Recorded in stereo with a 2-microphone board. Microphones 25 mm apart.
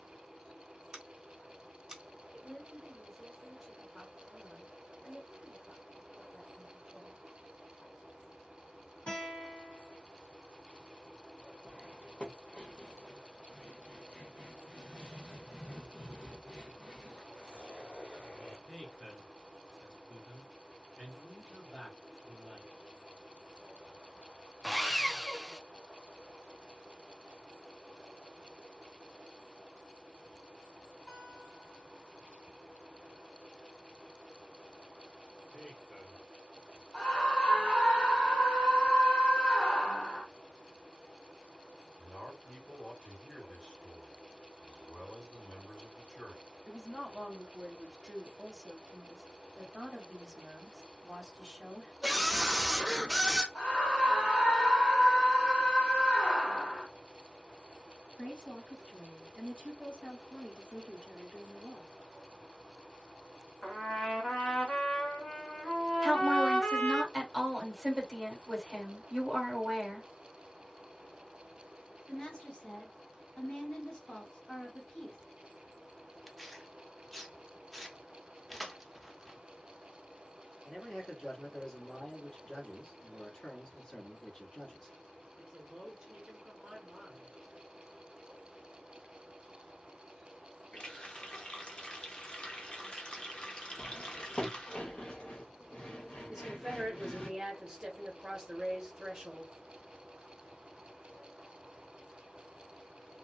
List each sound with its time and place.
0.9 s scissors: 25° right (ahead or behind), 0.6 m
2.3 s a woman speaking: 15° right (ahead or behind), 1.0 m
9.1 s a guitar: 45° left (ahead or behind), 1.8 m
11.7 s cutlery clinking: 35° left (ahead or behind), 0.9 m
17.3 s a zipper: 50° left (ahead or behind), 1.3 m
18.7 s a man speaking: 15° left (ahead or behind), 1.1 m
24.6 s sawing: 15° left (ahead or behind), 0.6 m
31.1 s a guitar: 20° left (ahead or behind), 1.8 m
35.5 s a man speaking: 20° left (ahead or behind), 1.4 m
36.9 s a scream: 35° left (ahead or behind), 0.9 m
42.0 s a man speaking: 40° left (ahead or behind), 2 m
46.7 s a woman speaking: 5° left (ahead or behind), 0.7 m
49.6 s a woman speaking: 15° right (ahead or behind), 1.3 m
52.0 s a scream: 20° right (ahead or behind), 0.8 m
53.5 s a scream: 35° left (ahead or behind), 1.4 m
58.2 s a woman speaking: 35° left (ahead or behind), 1.8 m
63.6 s a trumpet: 35° left (ahead or behind), 1.5 m
66.0 s a woman speaking: 5° left (ahead or behind), 1.7 m
72.1 s a woman speaking: 35° left (ahead or behind), 1.1 m
76.3 s tearing paper: centre (ahead or behind), 0.5 m
80.7 s a man speaking: 25° left (ahead or behind), 1.4 m
85.4 s a woman speaking: 15° right (ahead or behind), 0.9 m
90.7 s a running tap: 35° left (ahead or behind), 0.7 m
93.8 s cutlery clinking: 40° left (ahead or behind), 1.1 m
96.3 s a woman speaking: 20° right (ahead or behind), 0.9 m